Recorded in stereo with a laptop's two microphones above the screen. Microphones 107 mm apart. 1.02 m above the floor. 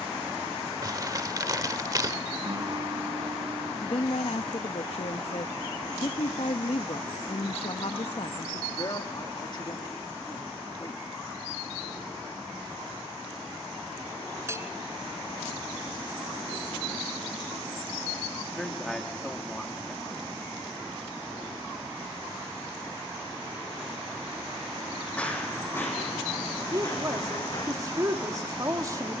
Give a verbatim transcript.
Then ran after the butcher and said, "Give me five livres, and you shall have the sack." Girl, I don't want you to. Wait. First, I don't want that. Who was it who threw this toast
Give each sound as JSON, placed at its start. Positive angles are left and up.
{"t": 0.8, "sound": "crumpling", "side_deg": -35, "distance_m": 0.9}
{"t": 2.5, "sound": "a guitar", "side_deg": -45, "distance_m": 7.0}
{"t": 3.8, "sound": "a woman speaking", "side_deg": 65, "distance_m": 1.0}
{"t": 8.8, "sound": "a man speaking", "side_deg": 45, "distance_m": 1.8}
{"t": 14.5, "sound": "a bell", "side_deg": -25, "distance_m": 2.0}
{"t": 18.5, "sound": "a man speaking", "side_deg": 5, "distance_m": 1.5}
{"t": 25.2, "sound": "running footsteps", "side_deg": 10, "distance_m": 3.0}
{"t": 26.7, "sound": "a woman speaking", "side_deg": -35, "distance_m": 2.5}